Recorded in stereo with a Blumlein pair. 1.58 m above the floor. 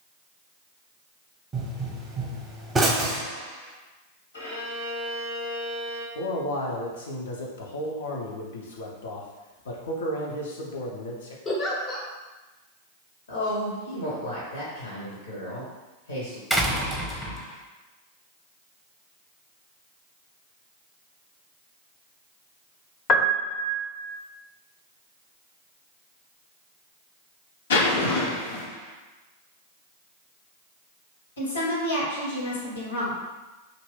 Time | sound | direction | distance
1.5 | a pop | 10° right | 0.8 m
4.3 | a violin | 70° left | 1.2 m
6.2 | a man speaking | 60° left | 0.7 m
11.4 | a giggle | 20° left | 0.8 m
13.3 | a woman speaking | 65° left | 1.0 m
16.5 | a door slam | straight ahead | 1.0 m
23.1 | a piano | 30° left | 0.8 m
27.7 | a zipper | 60° left | 0.7 m
31.4 | a woman speaking | 70° left | 1.1 m